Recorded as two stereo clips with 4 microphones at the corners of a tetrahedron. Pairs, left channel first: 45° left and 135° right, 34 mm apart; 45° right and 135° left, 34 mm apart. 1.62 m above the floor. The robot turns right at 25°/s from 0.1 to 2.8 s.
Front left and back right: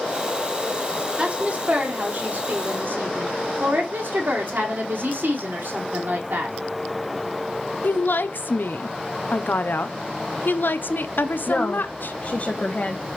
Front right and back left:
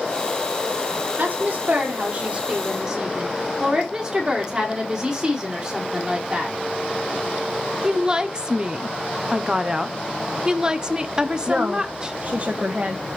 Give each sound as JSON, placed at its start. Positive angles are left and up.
{"t": 1.2, "sound": "a woman speaking", "azimuth_deg": 160, "distance_m": 4.0}
{"t": 7.8, "sound": "a woman speaking", "azimuth_deg": 65, "distance_m": 0.9}
{"t": 11.5, "sound": "a woman speaking", "azimuth_deg": 90, "distance_m": 1.4}